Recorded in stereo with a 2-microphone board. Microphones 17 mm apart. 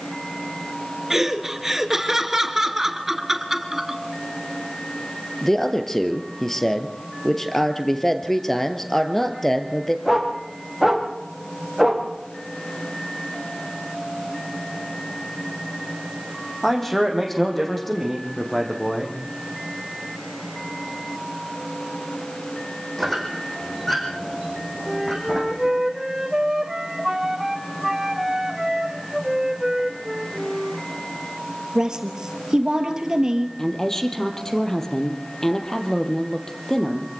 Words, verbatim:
The other two, he said, which are to be fed three times, are not dead, but they... I'm sure it makes no difference to me, replied the boy. Restless, he wandered through the maze, and as she talked to her husband, Anna Pavlovna looked thinner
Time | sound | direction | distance
1.1 | laughter | 20° right (ahead or behind) | 1.6 m
5.4 | a man speaking | 20° left (ahead or behind) | 1.9 m
10.1 | a dog barking | 5° left (ahead or behind) | 4.5 m
16.6 | a man speaking | 10° left (ahead or behind) | 4.5 m
23.0 | a squeak | 10° left (ahead or behind) | 5 m
24.9 | a flute | 10° right (ahead or behind) | 2.5 m
31.8 | a woman speaking | 40° right (ahead or behind) | 2.5 m
33.6 | a woman speaking | 25° left (ahead or behind) | 3 m